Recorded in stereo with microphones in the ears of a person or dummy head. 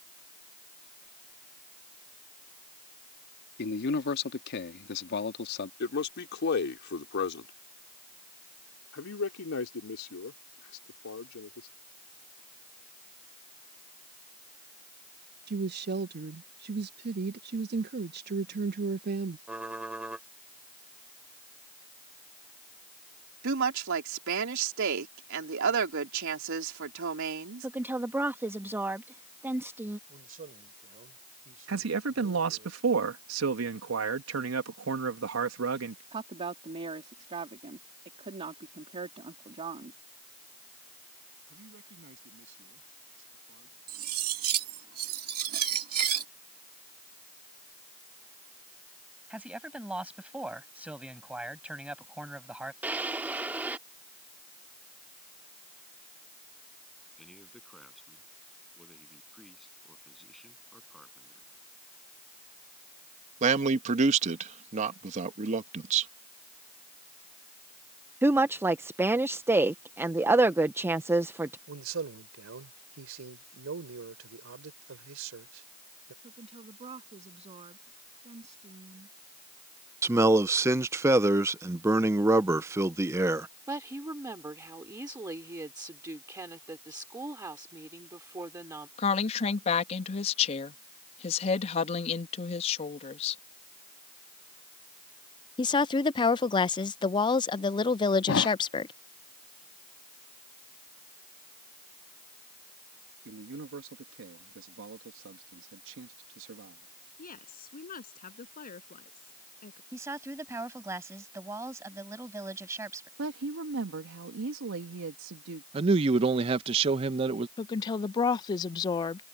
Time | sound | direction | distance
3.6 | a man speaking | 65° left (ahead or behind) | ?
5.8 | a man speaking | 55° left (ahead or behind) | ?
8.9 | a man speaking | 85° left | ?
15.5 | a woman speaking | 50° right (ahead or behind) | ?
19.5 | typing on a keyboard | 10° right (ahead or behind) | ?
23.4 | a woman speaking | 70° right (ahead or behind) | ?
27.6 | a woman speaking | 15° right (ahead or behind) | ?
30.1 | a man speaking | 45° right (ahead or behind) | ?
31.7 | a man speaking | 80° right | ?
36.1 | a woman speaking | 40° right (ahead or behind) | ?
41.5 | a man speaking | 65° right (ahead or behind) | ?
43.9 | cutlery clinking | 55° right (ahead or behind) | ?
49.3 | a man speaking | 10° right (ahead or behind) | ?
52.8 | a drawer | 5° right (ahead or behind) | ?
57.2 | a man speaking | 5° right (ahead or behind) | ?
63.4 | a man speaking | 35° right (ahead or behind) | ?
68.2 | a woman speaking | 15° right (ahead or behind) | ?
71.7 | a man speaking | 80° right | ?
76.2 | a woman speaking | 35° right (ahead or behind) | ?
80.0 | a man speaking | 10° right (ahead or behind) | ?
83.7 | a woman speaking | 20° right (ahead or behind) | ?
89.0 | a woman speaking | 40° left (ahead or behind) | ?
95.6 | a woman speaking | 25° left (ahead or behind) | ?
98.3 | a thud | 75° left (ahead or behind) | ?
103.2 | a man speaking | 65° right (ahead or behind) | ?
107.2 | a woman speaking | 40° left (ahead or behind) | ?
109.9 | a woman speaking | 15° right (ahead or behind) | ?
113.2 | a woman speaking | 75° right (ahead or behind) | ?
115.7 | a man speaking | 30° right (ahead or behind) | ?
117.6 | a woman speaking | 30° left (ahead or behind) | ?